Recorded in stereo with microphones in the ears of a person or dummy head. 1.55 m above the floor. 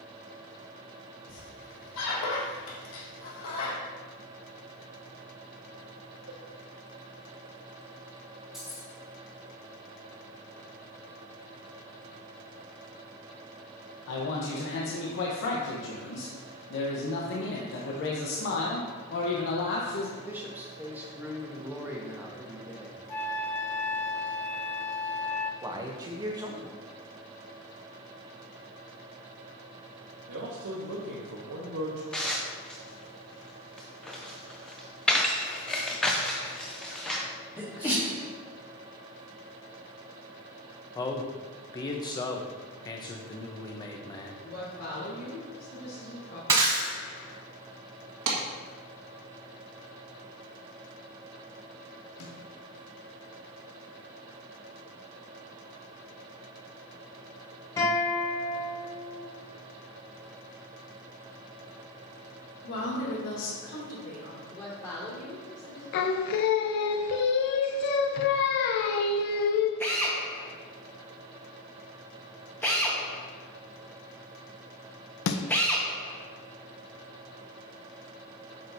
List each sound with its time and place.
1.3 s a squeak: 75° left (ahead or behind), 1.6 m
6.3 s a cowbell: 80° right, 3 m
8.5 s keys jangling: centre (ahead or behind), 2.5 m
14.1 s a man speaking: 65° left (ahead or behind), 1.0 m
20.2 s a man speaking: 10° right (ahead or behind), 1.0 m
23.1 s a flute: 10° left (ahead or behind), 0.6 m
25.6 s a man speaking: 20° right (ahead or behind), 0.8 m
30.3 s a man speaking: 80° right, 1.1 m
32.1 s dishes clattering: 5° left (ahead or behind), 0.6 m
37.6 s a sneeze: 20° left (ahead or behind), 1.5 m
41.0 s a man speaking: 25° left (ahead or behind), 0.8 m
44.4 s a woman speaking: 85° left, 3.5 m
46.5 s breaking glass: 20° right (ahead or behind), 2.0 m
48.3 s a clap: 65° right (ahead or behind), 1.5 m
52.2 s a snare drum: 75° left (ahead or behind), 1.3 m
57.8 s a guitar: 25° left (ahead or behind), 3 m
62.6 s a woman speaking: 70° left (ahead or behind), 2.5 m
64.5 s a woman speaking: 15° left (ahead or behind), 2 m
65.9 s singing: 55° left (ahead or behind), 0.6 m
69.8 s a drill: 10° left (ahead or behind), 1.1 m
75.3 s a snare drum: 70° left (ahead or behind), 0.6 m